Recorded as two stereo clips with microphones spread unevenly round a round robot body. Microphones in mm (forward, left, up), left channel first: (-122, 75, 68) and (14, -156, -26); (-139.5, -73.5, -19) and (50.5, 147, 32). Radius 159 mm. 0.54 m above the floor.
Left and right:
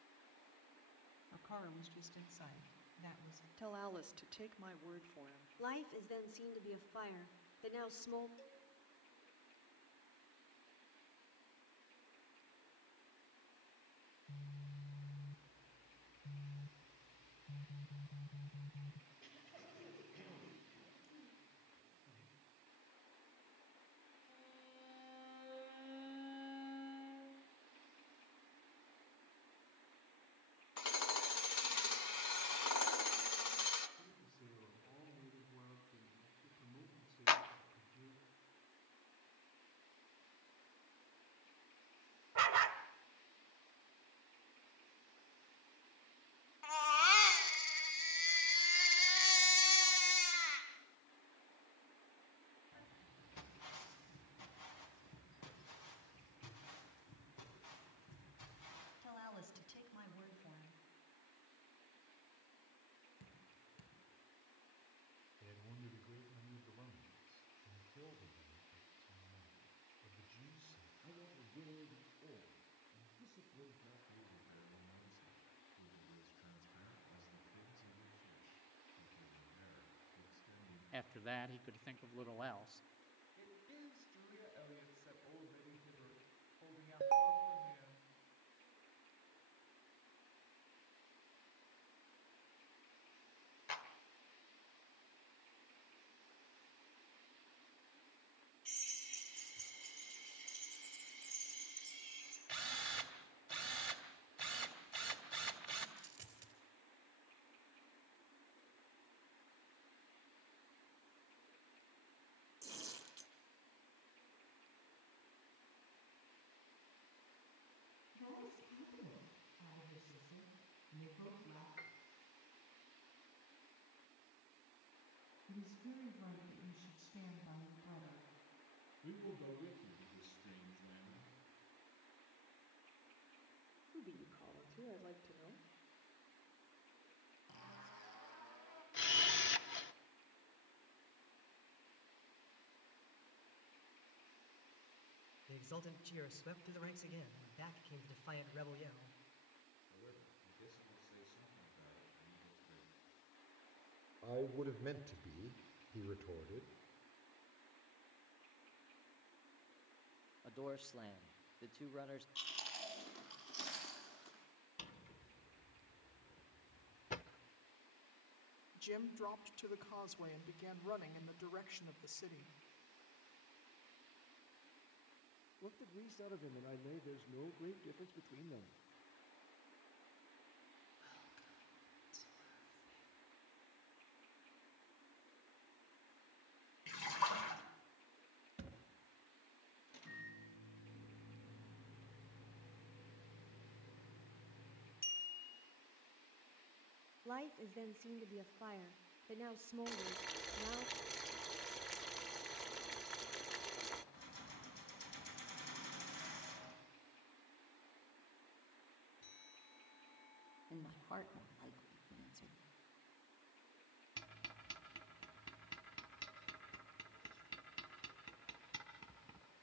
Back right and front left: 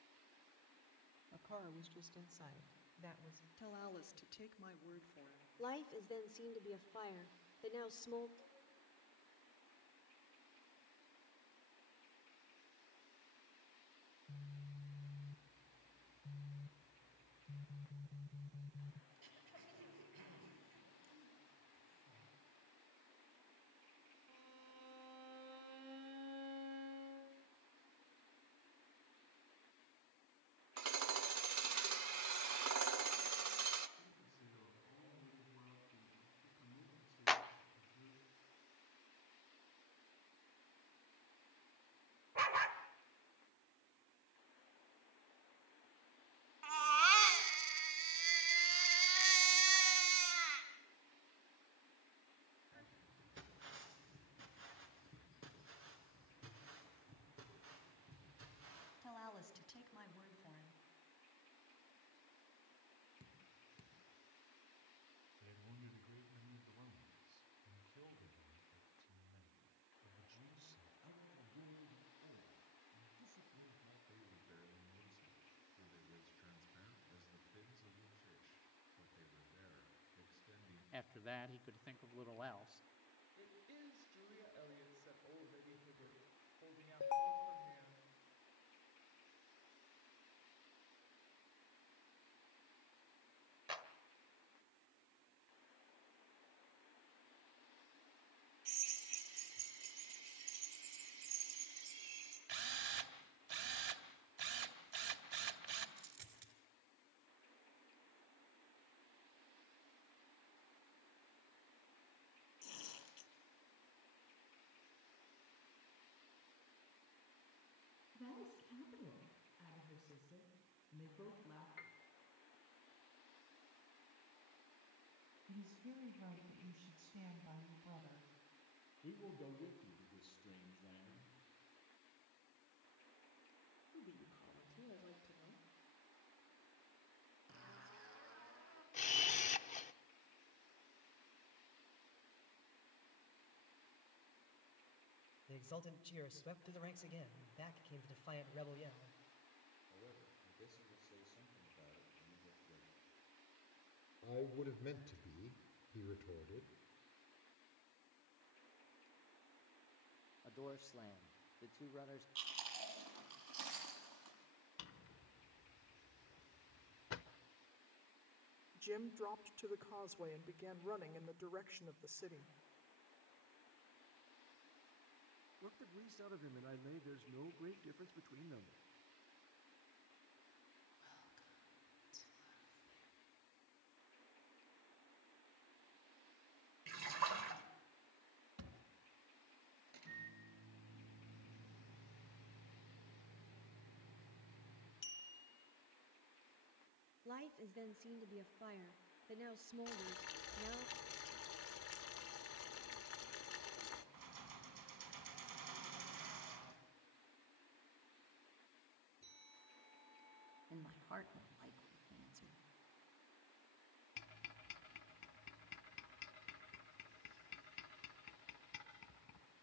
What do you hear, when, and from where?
1.3 s a woman speaking: 100° left, 1.0 m; by 3.5 s 140° left, 2.5 m
3.6 s a woman speaking: 120° right, 1.2 m
5.6 s a woman speaking: 165° left, 1.5 m
8.4 s a cowbell: 115° left, 3 m
14.3 s a phone buzzing: 150° left, 0.7 m
19.1 s throat clearing: 35° left, 6 m
24.3 s a violin: 40° left, 4 m
30.8 s hammering: 80° left, 1.4 m
34.0 s a man speaking: 160° right, 6 m
37.3 s a clap: 150° left, 0.9 m
42.4 s a dog barking: 15° right, 1.1 m
46.6 s a baby crying: 80° left, 2.5 m
52.7 s footsteps: 100° left, 4.5 m; by 58.9 s 90° left, 8.5 m
59.0 s a woman speaking: 140° left, 4.5 m
63.2 s dripping: 125° left, 4 m
65.4 s a man speaking: 30° left, 1.9 m
71.0 s a man speaking: 25° left, 6.5 m
74.1 s a man speaking: 95° left, 6 m
80.9 s a man speaking: 65° right, 0.7 m
83.4 s a woman speaking: 35° left, 2.5 m
87.0 s a ringtone: 105° right, 0.7 m
93.7 s a clap: 125° left, 1.8 m
98.7 s a drill: 30° left, 4.5 m
102.5 s a drill: 25° left, 2.5 m
106.0 s a dropped coin: 25° left, 2.5 m
112.6 s tearing paper: 135° right, 5 m
118.2 s a woman speaking: 140° left, 7 m
121.8 s a piano: 170° right, 2 m
125.5 s a woman speaking: 55° left, 3.5 m
129.0 s a man speaking: 155° left, 8.5 m
133.9 s a woman speaking: 140° right, 1.8 m
137.5 s a zipper: 95° left, 5.5 m
138.9 s a camera shutter: 175° left, 0.9 m
145.5 s a man speaking: 160° left, 2.5 m
149.9 s a man speaking: 150° left, 8.5 m
154.2 s a man speaking: 115° right, 1.7 m
160.4 s a man speaking: 100° right, 0.8 m
162.3 s chewing: 50° left, 7 m
164.8 s a drawer: 170° right, 1.0 m
168.8 s a woman speaking: 135° left, 1.2 m
175.6 s a man speaking: 40° left, 0.7 m
181.0 s whispering: 155° left, 9 m
186.9 s a splash: 85° left, 2.5 m
188.6 s a thud: 15° left, 2 m
189.9 s a microwave: 65° left, 7 m
195.0 s a clink: 175° right, 2.5 m
197.2 s a woman speaking: 10° right, 0.7 m
199.9 s boiling: 135° right, 1.6 m
204.1 s keys jangling: 60° left, 4 m
209.2 s a bell: 115° left, 9 m
210.7 s a woman speaking: 25° left, 1.4 m
214.2 s ticking: 135° right, 5 m